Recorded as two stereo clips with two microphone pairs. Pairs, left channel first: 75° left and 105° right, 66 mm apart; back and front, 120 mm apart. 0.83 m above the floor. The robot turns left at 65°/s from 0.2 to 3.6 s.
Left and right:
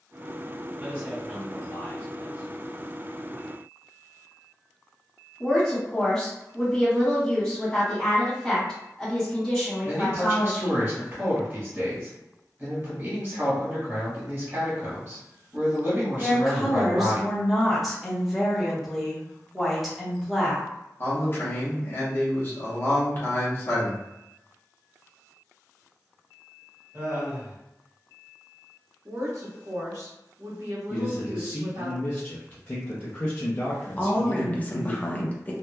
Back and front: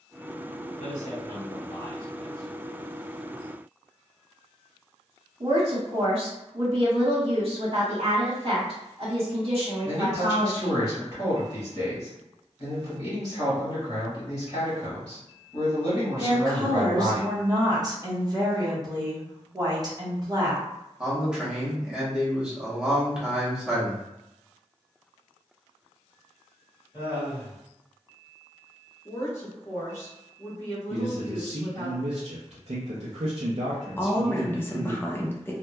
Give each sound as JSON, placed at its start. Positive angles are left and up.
{"t": 0.8, "sound": "a man speaking", "azimuth_deg": -165, "distance_m": 1.4}
{"t": 5.4, "sound": "a woman speaking", "azimuth_deg": -5, "distance_m": 1.3}
{"t": 9.8, "sound": "a man speaking", "azimuth_deg": -150, "distance_m": 1.5}
{"t": 16.2, "sound": "a woman speaking", "azimuth_deg": -20, "distance_m": 1.0}
{"t": 21.0, "sound": "a man speaking", "azimuth_deg": 75, "distance_m": 0.9}
{"t": 26.9, "sound": "laughter", "azimuth_deg": -135, "distance_m": 1.6}
{"t": 29.1, "sound": "a woman speaking", "azimuth_deg": -120, "distance_m": 1.3}
{"t": 30.9, "sound": "a man speaking", "azimuth_deg": 15, "distance_m": 0.6}
{"t": 34.0, "sound": "a woman speaking", "azimuth_deg": 120, "distance_m": 0.5}